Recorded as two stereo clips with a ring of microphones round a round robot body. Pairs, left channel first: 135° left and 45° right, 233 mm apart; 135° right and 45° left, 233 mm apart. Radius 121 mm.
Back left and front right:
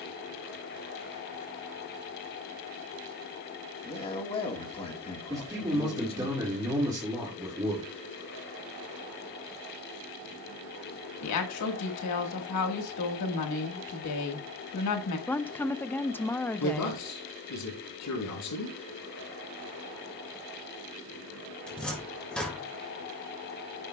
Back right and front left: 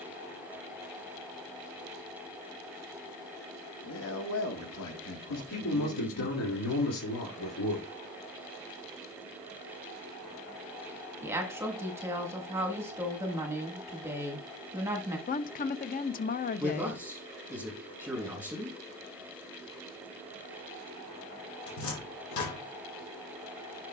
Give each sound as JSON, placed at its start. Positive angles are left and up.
{"t": 3.8, "sound": "a man speaking", "azimuth_deg": -160, "distance_m": 1.6}
{"t": 5.3, "sound": "a man speaking", "azimuth_deg": -120, "distance_m": 2.0}
{"t": 11.2, "sound": "a woman speaking", "azimuth_deg": 125, "distance_m": 1.6}
{"t": 15.3, "sound": "a woman speaking", "azimuth_deg": -150, "distance_m": 0.6}
{"t": 16.6, "sound": "a man speaking", "azimuth_deg": 130, "distance_m": 5.5}
{"t": 21.7, "sound": "a cupboard door", "azimuth_deg": -140, "distance_m": 3.5}